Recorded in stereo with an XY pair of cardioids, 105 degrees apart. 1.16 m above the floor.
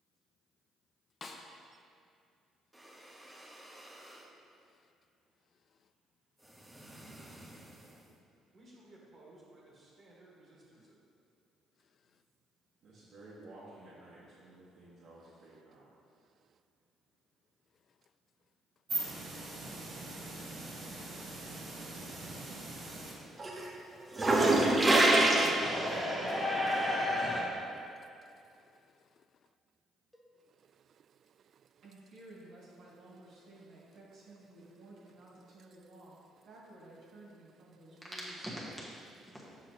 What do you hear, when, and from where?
1.2 s a snare drum: 40° left, 0.6 m
2.7 s breathing: 5° right, 0.8 m
8.5 s a man speaking: 40° right, 1.7 m
12.8 s a man speaking: 60° right, 1.5 m
18.9 s a hiss: 50° right, 1.9 m
22.1 s a toilet flushing: 20° right, 0.8 m
25.6 s a shout: 25° left, 1.9 m
30.1 s a cowbell: 10° left, 0.8 m
31.8 s a woman speaking: 70° right, 2 m
38.0 s a crack: straight ahead, 1.2 m